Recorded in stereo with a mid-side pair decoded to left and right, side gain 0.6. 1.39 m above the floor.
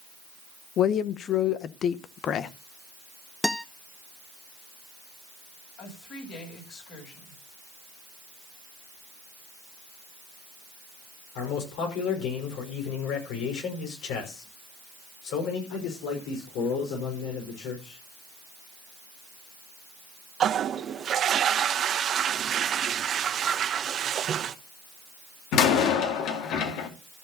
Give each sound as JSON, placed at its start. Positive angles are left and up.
{"t": 0.8, "sound": "a woman speaking", "azimuth_deg": 50, "distance_m": 0.9}
{"t": 3.4, "sound": "a guitar", "azimuth_deg": 10, "distance_m": 0.6}
{"t": 5.8, "sound": "a woman speaking", "azimuth_deg": 55, "distance_m": 9.0}
{"t": 11.3, "sound": "a man speaking", "azimuth_deg": 65, "distance_m": 6.0}
{"t": 15.7, "sound": "a man speaking", "azimuth_deg": 65, "distance_m": 5.0}
{"t": 20.4, "sound": "a toilet flushing", "azimuth_deg": -45, "distance_m": 1.1}
{"t": 25.5, "sound": "a door slam", "azimuth_deg": 65, "distance_m": 2.0}